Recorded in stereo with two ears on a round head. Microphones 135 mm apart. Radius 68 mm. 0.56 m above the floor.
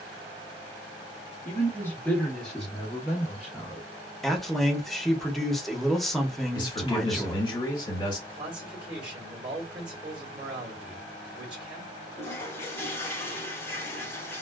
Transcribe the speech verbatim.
Even his bitterness is no revenge, however. At length she produced a little something is to my joy. Injuries and thus classification of all principles of morality, which can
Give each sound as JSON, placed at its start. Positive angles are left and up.
{"t": 1.4, "sound": "a man speaking", "side_deg": 15, "distance_m": 1.2}
{"t": 4.2, "sound": "a man speaking", "side_deg": 0, "distance_m": 0.7}
{"t": 6.5, "sound": "a man speaking", "side_deg": 30, "distance_m": 1.4}
{"t": 8.3, "sound": "a man speaking", "side_deg": -35, "distance_m": 1.3}
{"t": 12.2, "sound": "a toilet flushing", "side_deg": 15, "distance_m": 1.1}